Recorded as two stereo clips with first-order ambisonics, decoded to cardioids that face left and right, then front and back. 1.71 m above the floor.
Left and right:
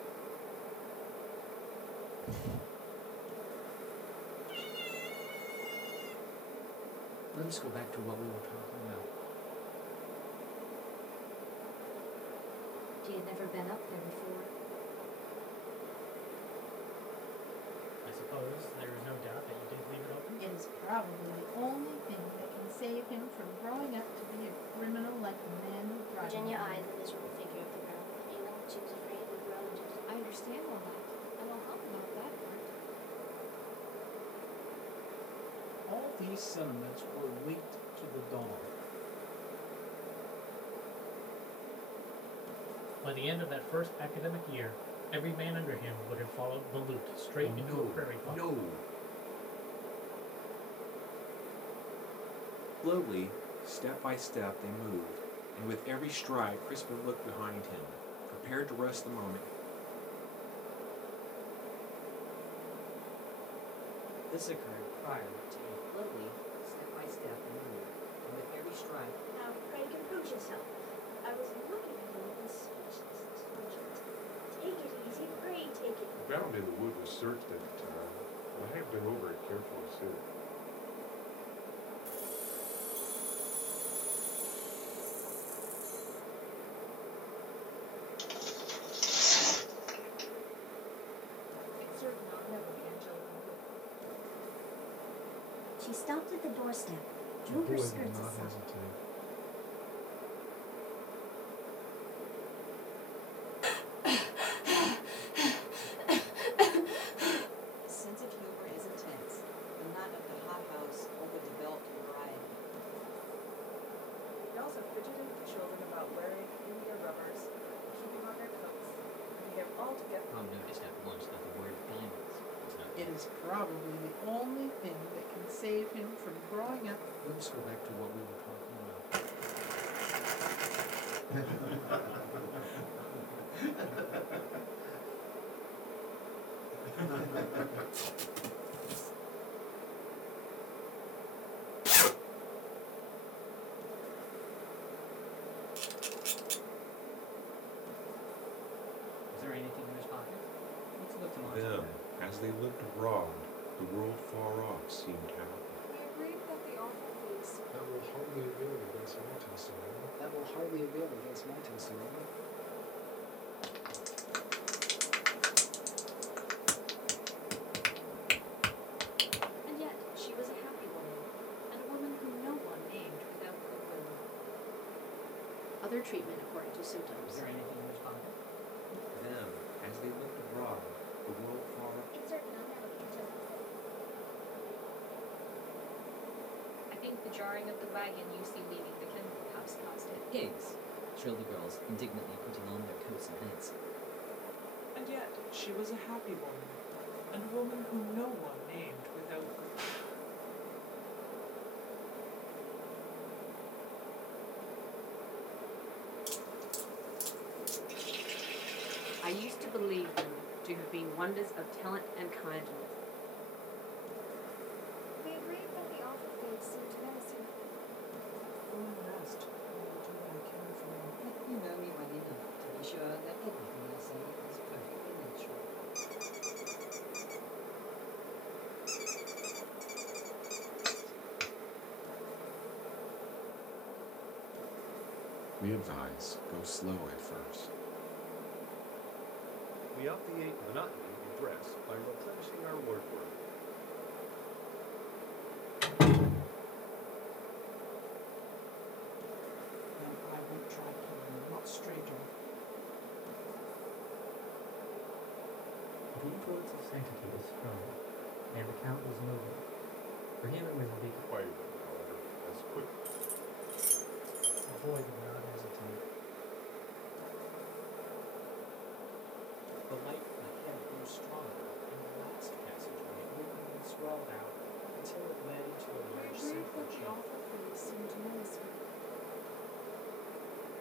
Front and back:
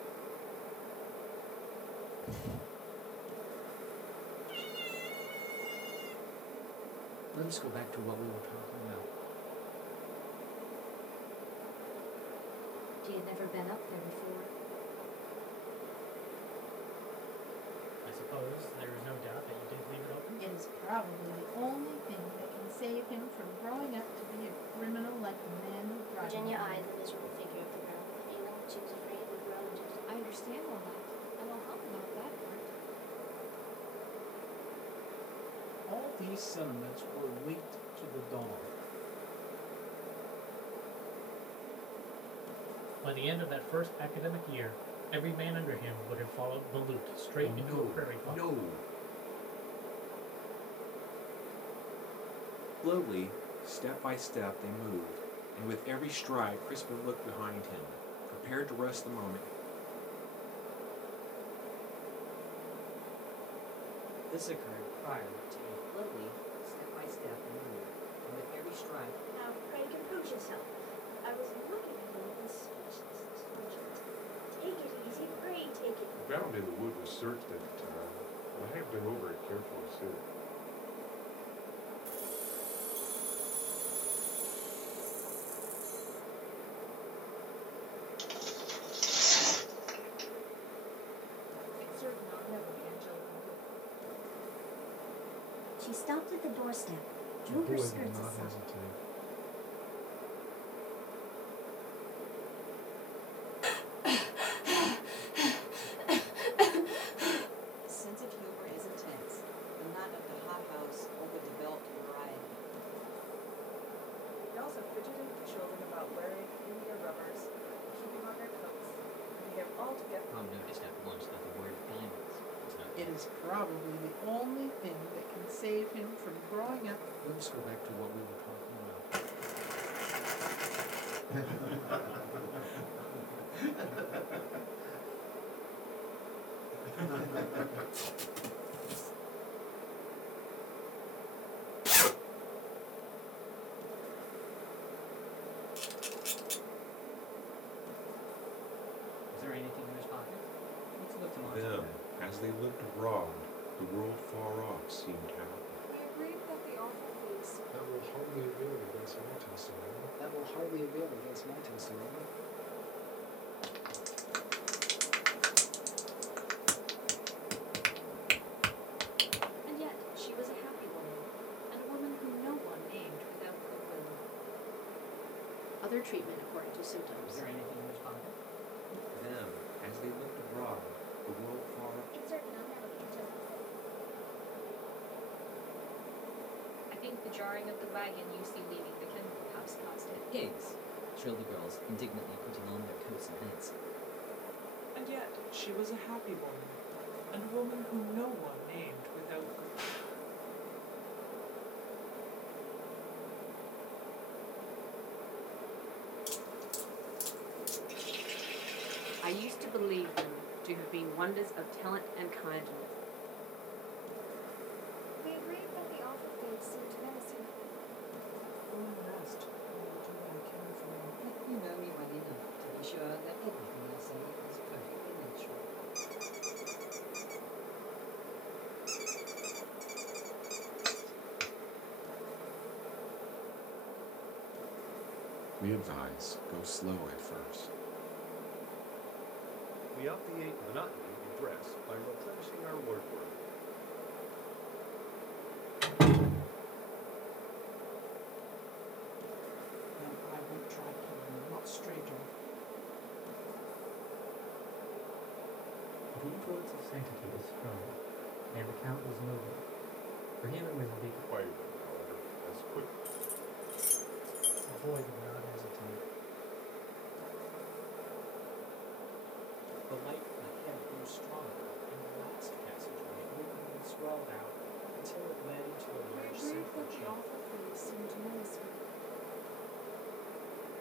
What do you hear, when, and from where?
2.2 s a thud: 105° right, 1.6 m
4.5 s a cat meowing: 160° left, 1.2 m
7.3 s a man speaking: 160° left, 0.6 m
13.0 s a woman speaking: 30° left, 1.0 m
18.0 s a man speaking: 135° left, 1.2 m
20.4 s a woman speaking: 90° left, 1.5 m
26.2 s a woman speaking: 145° left, 1.1 m
30.1 s a woman speaking: 90° left, 0.6 m
35.9 s a man speaking: 80° left, 0.8 m
43.0 s a man speaking: 160° left, 1.2 m
47.4 s a man speaking: 10° left, 0.8 m
52.8 s a man speaking: 45° left, 0.6 m
64.3 s a man speaking: 110° left, 0.8 m
65.9 s a man speaking: 90° left, 1.0 m
69.3 s a woman speaking: 160° left, 1.0 m
76.2 s a man speaking: 60° left, 0.8 m
82.0 s keys jangling: straight behind, 0.6 m
88.2 s tearing paper: 115° left, 1.5 m
91.8 s a woman speaking: 130° right, 0.8 m
95.8 s a woman speaking: 35° left, 1.1 m
97.5 s a man speaking: 100° left, 1.3 m
103.6 s breathing: 60° left, 0.9 m
107.8 s a woman speaking: 135° left, 0.9 m
114.5 s a woman speaking: 90° left, 1.2 m
120.3 s a man speaking: 95° left, 1.5 m
123.0 s a woman speaking: 175° left, 0.6 m
127.2 s a man speaking: 155° left, 0.7 m
129.1 s crumpling: 85° right, 0.7 m
131.3 s laughter: 80° left, 1.2 m
137.9 s tape being pulled: 105° right, 0.7 m
141.8 s a zipper: 70° left, 0.5 m
145.8 s a camera shutter: 85° right, 0.6 m
149.3 s a man speaking: 45° left, 0.5 m
151.4 s a man speaking: 95° right, 0.8 m
155.9 s a woman speaking: 145° left, 1.0 m
157.7 s a man speaking: 145° left, 1.1 m
160.2 s a man speaking: 25° left, 0.6 m
163.6 s a crack: 140° left, 0.6 m
169.7 s a woman speaking: 110° left, 1.3 m
175.8 s a woman speaking: 20° left, 0.7 m
177.3 s a man speaking: 80° left, 0.6 m
179.1 s a man speaking: 120° left, 0.8 m
182.1 s a woman speaking: 135° left, 0.9 m
186.9 s a woman speaking: 135° left, 1.1 m
190.3 s a man speaking: 35° right, 0.6 m
194.9 s a woman speaking: 155° left, 0.9 m
199.8 s a gunshot: 30° right, 1.2 m
206.3 s dripping: 10° right, 1.3 m
207.9 s a running tap: 130° right, 0.9 m
209.2 s a woman speaking: 165° left, 0.6 m
215.2 s a woman speaking: 135° left, 1.1 m
218.7 s a woman speaking: 65° right, 0.7 m
221.2 s a man speaking: 155° left, 0.8 m
225.9 s a squeak: 110° left, 0.6 m
230.8 s a clap: 160° left, 0.5 m
235.6 s a man speaking: 160° left, 0.5 m
239.9 s a man speaking: 120° right, 0.5 m
245.8 s a door slam: 110° left, 1.4 m
250.0 s a woman speaking: 90° left, 1.5 m
256.1 s a man speaking: 95° left, 1.2 m
261.3 s a man speaking: 170° left, 0.9 m
263.1 s keys jangling: 55° right, 0.8 m
264.7 s a man speaking: 100° left, 1.3 m
269.9 s a man speaking: 105° left, 1.2 m
276.1 s a woman speaking: 125° left, 0.8 m